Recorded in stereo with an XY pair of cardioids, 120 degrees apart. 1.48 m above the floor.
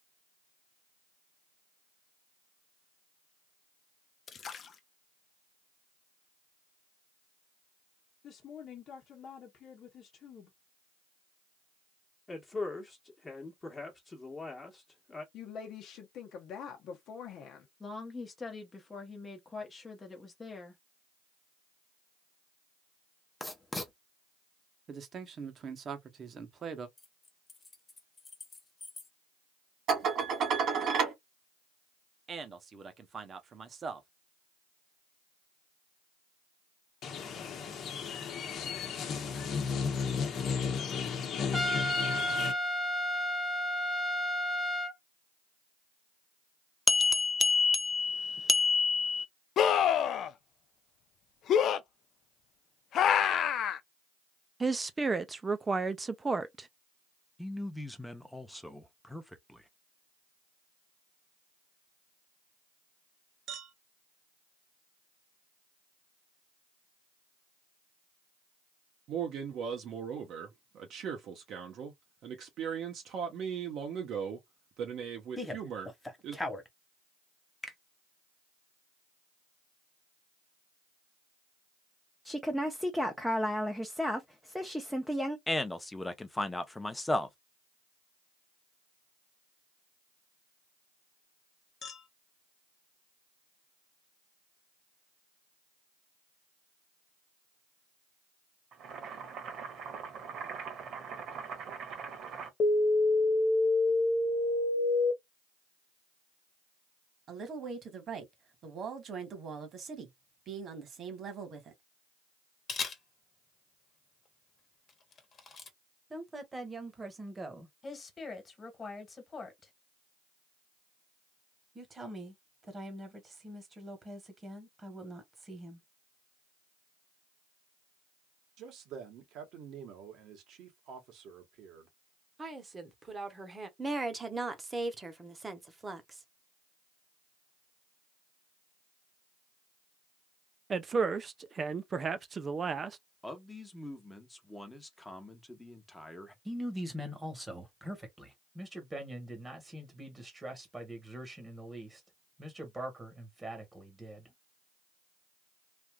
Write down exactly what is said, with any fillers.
This morning, Doctor Ladd appeared with his tube. At first, and perhaps to the last, I... You ladies should think of that beforehand. Long he studied before he made quite sure that it was there. The distinction between Socrates and Plato... And I'll see what I can find out for myself. His spirits required support. He knew these men also perfectly. Morgan was, moreover, a cheerful scoundrel, and experience taught me long ago that a knave with he humor a fat is... coward. She could not seek out Carlyle herself, so she sent the young... And I'll see what I can find out for myself. A little way to the right, the wall joined the wall of the city, being on the same level with it. Don't let that young person go. His spirits required support. You tell me that I am never to see Mister Lopez again. I will not see him. Just then, Captain Nemo and his chief officer appeared. Hyacinth put out her hand. Marriage had not saved her from the sense of flux. At first, and perhaps to the last, of these movements, one is common to the entire... He knew these men also perfectly. Mister Benyon did not seem to be distressed by the exertion in the least. Mister Barker emphatically did.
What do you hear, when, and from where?
4.3 s a splash: 40° left, 0.6 m
8.2 s a woman speaking: 50° left, 1.0 m
12.3 s a man speaking: 25° left, 1.2 m
15.3 s a woman speaking: 65° left, 0.8 m
17.8 s a woman speaking: 20° left, 0.9 m
23.4 s writing: 15° left, 0.9 m
24.9 s a man speaking: 40° right, 1.0 m
27.0 s keys jangling: 25° left, 1.3 m
29.9 s dishes clattering: 60° right, 1.7 m
32.3 s a man speaking: 35° right, 0.8 m
37.0 s a bird: 60° left, 1.0 m
41.5 s a trumpet: 5° right, 1.0 m
46.9 s a bell: 10° left, 0.6 m
49.6 s a scream: 55° left, 0.5 m
54.6 s a woman speaking: 20° right, 0.6 m
57.4 s a man speaking: 5° left, 0.7 m
63.5 s a clink: 65° right, 1.1 m
69.1 s a man speaking: 65° right, 0.9 m
75.4 s a man speaking: 10° left, 1.4 m
77.6 s a finger snap: 10° left, 0.8 m
82.2 s a woman speaking: straight ahead, 0.7 m
85.5 s a man speaking: 10° left, 0.7 m
91.8 s a clink: 40° left, 1.0 m
98.7 s boiling: 60° right, 1.5 m
102.6 s an alarm: 40° left, 1.2 m
107.3 s a woman speaking: 50° right, 1.5 m
112.7 s a camera shutter: 45° left, 1.2 m
116.1 s a woman speaking: 20° right, 1.2 m
117.8 s a woman speaking: 30° left, 1.5 m
121.8 s a woman speaking: 20° right, 1.2 m
128.6 s a man speaking: 70° right, 1.3 m
132.4 s a woman speaking: 25° right, 1.0 m
133.8 s a woman speaking: 20° right, 1.0 m
140.7 s a man speaking: 30° right, 0.6 m
143.2 s a man speaking: 10° left, 1.0 m
146.4 s a man speaking: 10° right, 1.2 m
148.6 s a man speaking: 15° right, 1.2 m